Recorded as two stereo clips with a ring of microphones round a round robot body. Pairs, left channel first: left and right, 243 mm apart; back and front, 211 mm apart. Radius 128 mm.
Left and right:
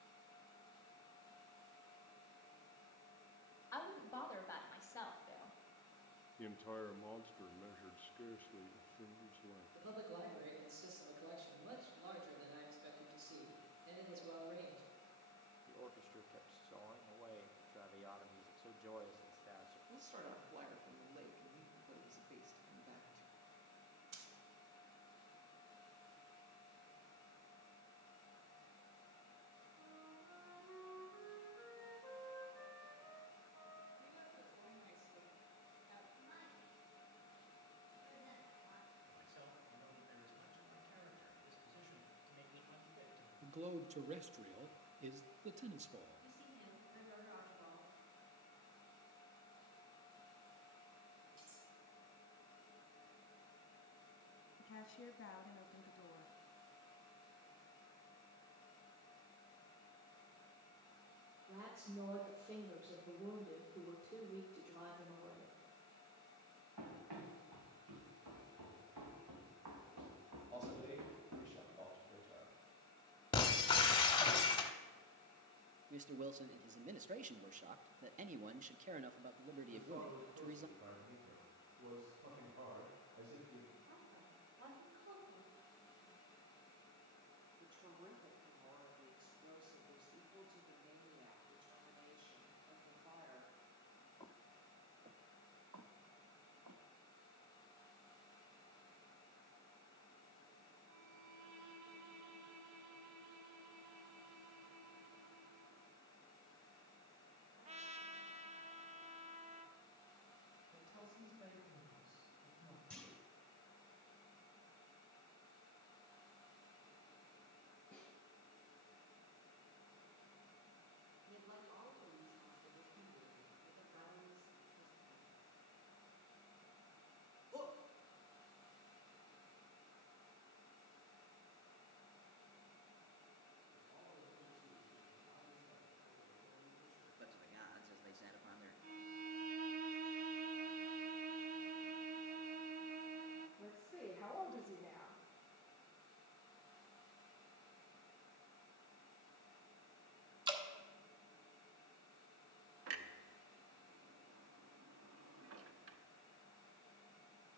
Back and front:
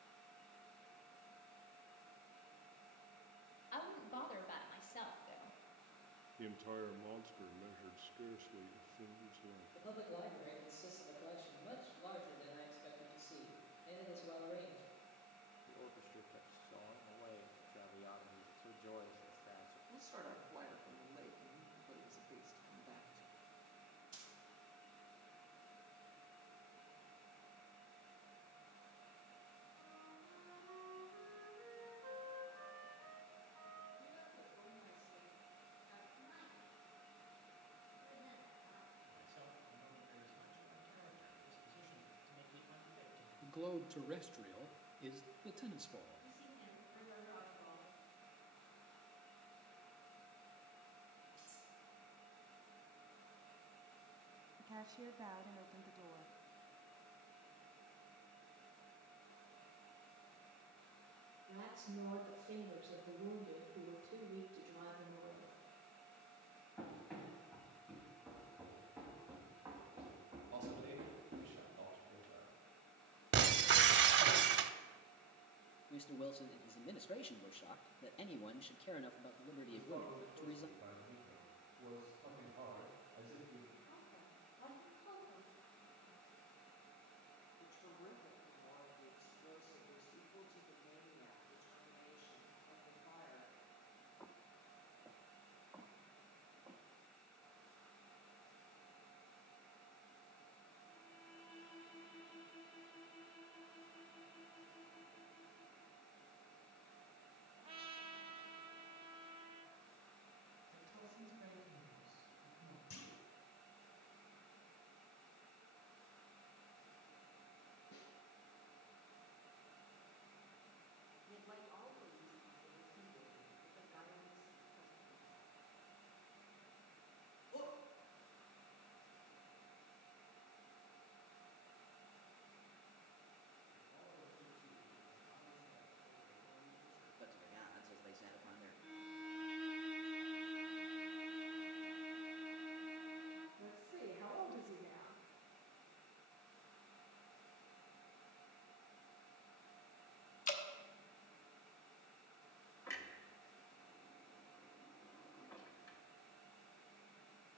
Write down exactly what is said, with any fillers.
I wouldn't bother about it myself, though. The entire monster measured scarcely a finger's length. The public library consists of a collection much larger than I expected to see, and it is well arranged. The orchestra kept sawing away to Traviata music so joyous and fast. We'll start our choir from the lake and put it as a base to come back to. The globe terrestrial is the tennis ball. You see him under a dodgeball. The cashier bowed and opened the door. Rats gnawed the fingers of the wounded who were too weak to drive an order. Possibly we shall not return. Mister Wilson and his administration were shocked that anyone should care enough about the liberty of women to resign. By the paper. Was talking hard, as if he... Papa, are you cold? The terrific roar of the explosive was equal to the maniac determination of the fire. Yet like all police officers and workers, the government's look! Put to the gods as they sat upon their... Let's see, how old is he now?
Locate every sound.
3.7 s a woman speaking: 160° left, 1.4 m
6.4 s a man speaking: 10° left, 0.6 m
9.8 s a man speaking: 120° right, 2 m
15.7 s a man speaking: 175° right, 0.7 m
19.9 s a woman speaking: 60° right, 1.3 m
24.1 s a dropped coin: 70° right, 1.6 m
29.8 s a flute: 5° right, 1.9 m
34.0 s a woman speaking: 105° right, 5.5 m
36.1 s a woman speaking: 90° right, 6 m
39.1 s a man speaking: 40° right, 3 m
43.4 s a man speaking: 85° right, 0.6 m
46.2 s a woman speaking: 140° right, 4.5 m
51.4 s cutlery clinking: 65° right, 5 m
54.6 s a woman speaking: 70° left, 0.8 m
61.5 s a woman speaking: 15° right, 1.9 m
66.8 s running footsteps: 95° right, 5 m; by 71.5 s 55° right, 2.5 m
70.5 s a man speaking: 15° right, 4.5 m
73.3 s breaking glass: 20° left, 0.7 m
75.9 s a man speaking: 130° right, 0.6 m
79.7 s a man speaking: 45° right, 2.0 m
83.8 s a woman speaking: 130° right, 2.5 m
87.6 s a woman speaking: 155° right, 1.4 m
94.2 s footsteps: 115° left, 0.6 m; by 96.8 s 75° right, 1.5 m
100.9 s a violin: 105° right, 1.1 m
107.6 s a trumpet: 50° right, 0.9 m
110.7 s a woman speaking: 20° right, 5 m
112.9 s a clunk: 175° left, 1.5 m
117.9 s a snare drum: 175° left, 2.5 m
121.3 s a man speaking: 85° right, 4 m
127.5 s a shout: 165° right, 2 m
133.7 s a man speaking: 155° right, 4.5 m
137.2 s a man speaking: 50° right, 1.2 m
138.8 s a violin: 85° right, 0.6 m
143.6 s a woman speaking: 5° left, 4.5 m
150.5 s dripping: 150° right, 1.0 m
152.9 s a clunk: 105° right, 0.9 m